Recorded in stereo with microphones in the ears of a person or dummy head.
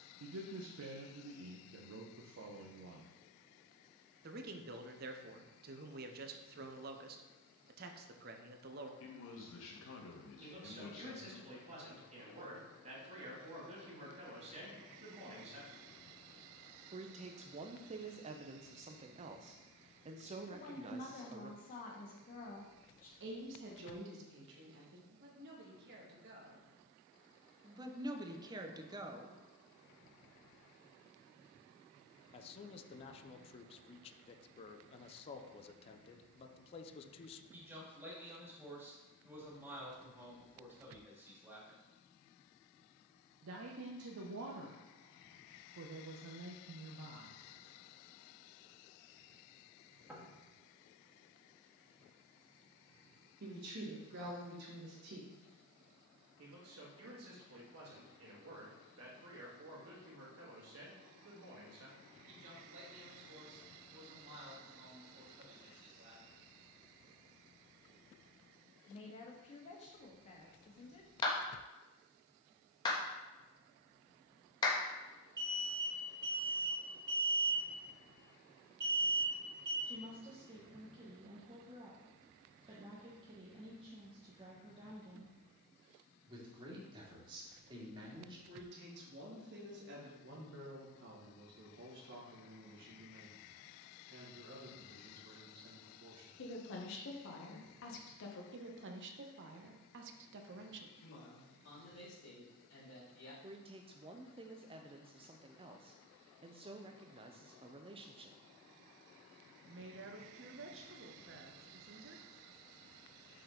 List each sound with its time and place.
0.2 s a man speaking: 85° right, 0.7 m
4.2 s a man speaking: 45° right (ahead or behind), 0.6 m
9.0 s a man speaking: 80° left, 1.3 m
10.4 s a man speaking: 35° right (ahead or behind), 2.5 m
16.9 s a man speaking: 40° right (ahead or behind), 0.5 m
20.5 s a woman speaking: 40° left (ahead or behind), 0.9 m
23.2 s a woman speaking: 65° right (ahead or behind), 1.2 m
25.1 s a woman speaking: 55° right (ahead or behind), 1.7 m
27.6 s a woman speaking: 15° right (ahead or behind), 0.7 m
32.3 s a man speaking: 35° left (ahead or behind), 0.6 m
37.5 s a man speaking: 10° right (ahead or behind), 2 m
43.4 s a woman speaking: 80° right, 0.7 m
50.1 s knocking: 15° right (ahead or behind), 1.2 m
53.4 s a woman speaking: 65° right (ahead or behind), 1.7 m
56.4 s a man speaking: 85° right, 1.8 m
62.3 s a man speaking: 70° right (ahead or behind), 2.5 m
68.9 s a woman speaking: 30° left (ahead or behind), 1.1 m
71.2 s a clap: 25° left (ahead or behind), 1.6 m
75.4 s an alarm: 50° right (ahead or behind), 2.5 m
79.9 s a woman speaking: 25° right (ahead or behind), 1.0 m
86.3 s a man speaking: 25° right (ahead or behind), 2 m
88.5 s a man speaking: 55° right (ahead or behind), 2.5 m
90.2 s a man speaking: 70° right (ahead or behind), 1.6 m
96.4 s a woman speaking: 75° left (ahead or behind), 1.2 m
98.5 s a woman speaking: 60° right (ahead or behind), 0.8 m
101.0 s a man speaking: 70° left (ahead or behind), 2.5 m
103.4 s a man speaking: 25° right (ahead or behind), 0.5 m
109.7 s a woman speaking: 55° right (ahead or behind), 0.8 m